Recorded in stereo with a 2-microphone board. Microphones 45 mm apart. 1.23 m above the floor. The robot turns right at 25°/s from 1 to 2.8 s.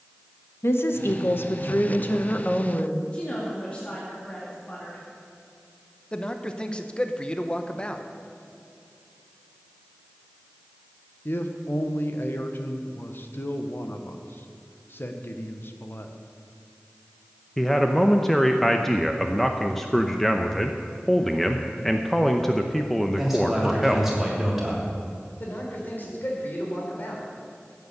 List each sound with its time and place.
0.6 s a woman speaking: 115° left, 1.1 m; by 3.0 s 160° left, 1.1 m
3.1 s a woman speaking: 30° left (ahead or behind), 2.5 m
6.1 s a man speaking: 25° left (ahead or behind), 0.9 m
11.2 s a man speaking: 55° left (ahead or behind), 1.1 m
17.6 s a man speaking: 5° left (ahead or behind), 0.6 m
23.2 s a man speaking: 10° right (ahead or behind), 3 m
25.4 s a man speaking: 45° left (ahead or behind), 3.5 m